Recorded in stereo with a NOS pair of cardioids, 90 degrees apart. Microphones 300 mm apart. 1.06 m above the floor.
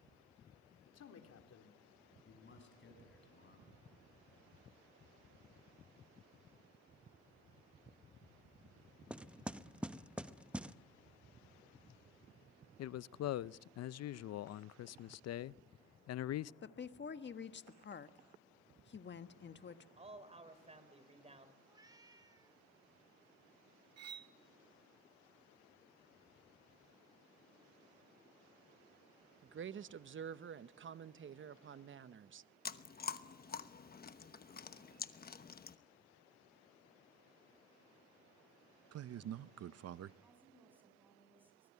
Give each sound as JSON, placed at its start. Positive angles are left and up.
{"t": 0.9, "sound": "a man speaking", "azimuth_deg": 55, "distance_m": 3.5}
{"t": 2.2, "sound": "a man speaking", "azimuth_deg": 40, "distance_m": 8.5}
{"t": 9.1, "sound": "knocking", "azimuth_deg": -5, "distance_m": 0.7}
{"t": 12.8, "sound": "a man speaking", "azimuth_deg": 60, "distance_m": 0.6}
{"t": 16.6, "sound": "a woman speaking", "azimuth_deg": 35, "distance_m": 1.4}
{"t": 20.0, "sound": "a man speaking", "azimuth_deg": -20, "distance_m": 3.5}
{"t": 21.6, "sound": "a cat meowing", "azimuth_deg": -15, "distance_m": 2.5}
{"t": 24.0, "sound": "cutlery clinking", "azimuth_deg": -55, "distance_m": 1.9}
{"t": 29.4, "sound": "a woman speaking", "azimuth_deg": -40, "distance_m": 0.8}
{"t": 32.6, "sound": "chewing", "azimuth_deg": 30, "distance_m": 1.1}
{"t": 38.9, "sound": "a man speaking", "azimuth_deg": -55, "distance_m": 0.7}
{"t": 40.2, "sound": "a woman speaking", "azimuth_deg": -5, "distance_m": 10.0}